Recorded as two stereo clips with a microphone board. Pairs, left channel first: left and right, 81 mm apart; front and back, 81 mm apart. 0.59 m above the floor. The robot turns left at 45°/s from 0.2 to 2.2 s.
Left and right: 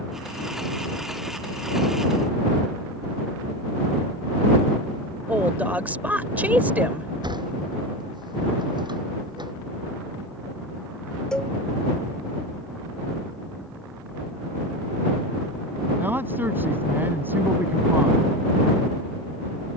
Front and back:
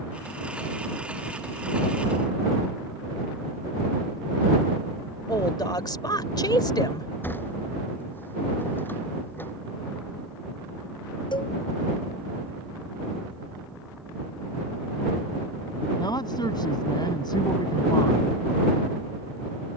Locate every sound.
5.3 s a woman speaking: 20° right
7.2 s a sliding door: 65° right
11.3 s a cowbell: 10° left
16.0 s a man speaking: 25° right